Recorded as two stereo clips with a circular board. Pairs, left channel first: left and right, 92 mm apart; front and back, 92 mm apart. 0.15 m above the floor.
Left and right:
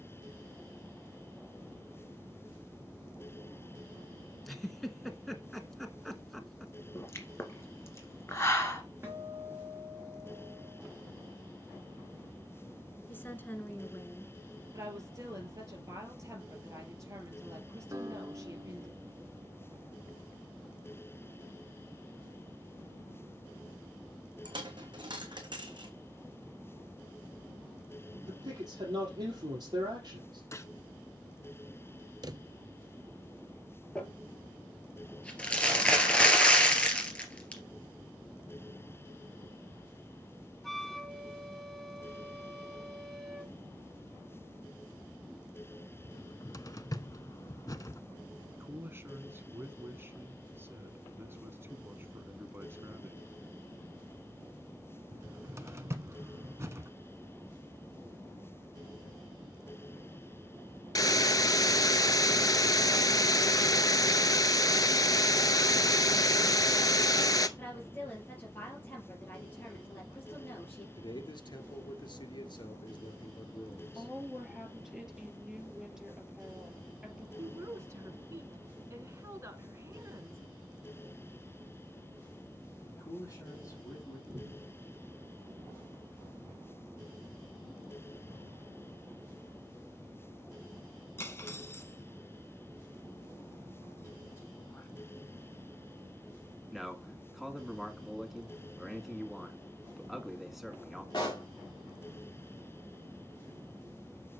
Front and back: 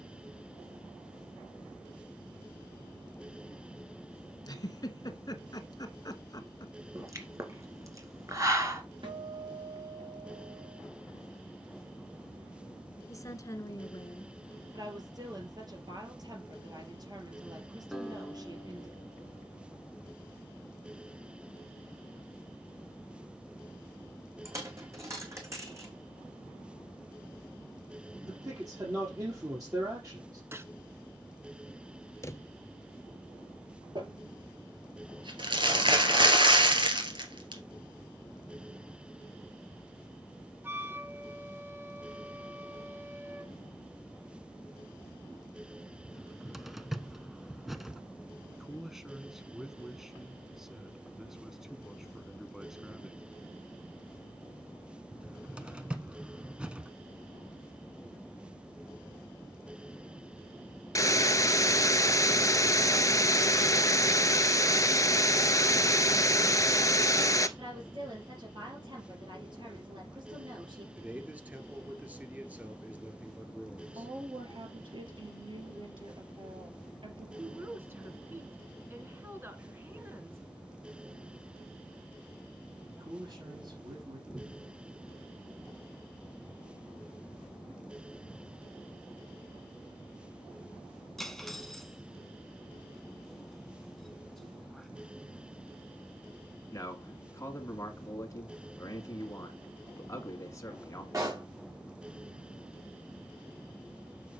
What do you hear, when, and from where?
4.5 s a giggle: 5° left, 1.1 m
7.0 s a pop: 140° left, 2 m
9.0 s a guitar: 155° right, 4 m
13.1 s a woman speaking: 30° left, 1.5 m
14.7 s a woman speaking: 140° right, 3 m
17.9 s a guitar: 95° right, 1.1 m
24.4 s a dropped coin: 125° right, 2 m
28.2 s a man speaking: 130° right, 4 m
30.5 s a gunshot: 130° left, 0.6 m
32.2 s a drawer: 55° right, 0.6 m
34.0 s crumpling: 165° left, 2 m
40.6 s a flute: 175° left, 0.6 m
46.0 s a cupboard door: 95° left, 0.7 m
48.5 s a man speaking: 100° right, 1.1 m
55.1 s a cupboard door: 110° right, 1.0 m
61.0 s a hiss: 50° left, 0.7 m
67.6 s a woman speaking: 155° left, 3 m
71.0 s a man speaking: 110° left, 2 m
74.0 s a woman speaking: 175° right, 3 m
77.4 s a woman speaking: 125° right, 1.4 m
82.9 s a man speaking: 145° left, 5.5 m
84.3 s breathing: 145° right, 3.5 m
91.2 s cutlery clinking: 85° left, 0.8 m
96.7 s a man speaking: 5° right, 1.7 m
101.1 s a pop: 130° left, 3.5 m